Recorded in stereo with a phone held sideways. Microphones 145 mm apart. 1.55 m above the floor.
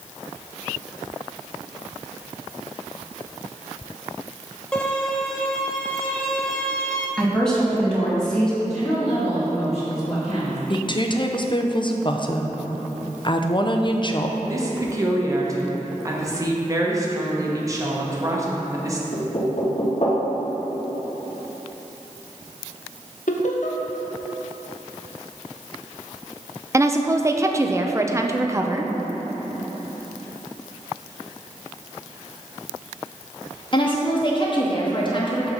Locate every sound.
4.7 s a violin: 5° left (ahead or behind), 1.0 m
7.2 s a woman speaking: 5° left (ahead or behind), 2.5 m
8.6 s a woman speaking: 25° left (ahead or behind), 1.7 m
10.7 s a woman speaking: 35° left (ahead or behind), 0.5 m
14.5 s a woman speaking: 25° right (ahead or behind), 1.1 m
19.1 s knocking: 50° left (ahead or behind), 1.5 m
23.3 s laughter: 65° left (ahead or behind), 0.9 m
26.7 s a woman speaking: 20° right (ahead or behind), 0.5 m
33.7 s a woman speaking: 35° left (ahead or behind), 0.9 m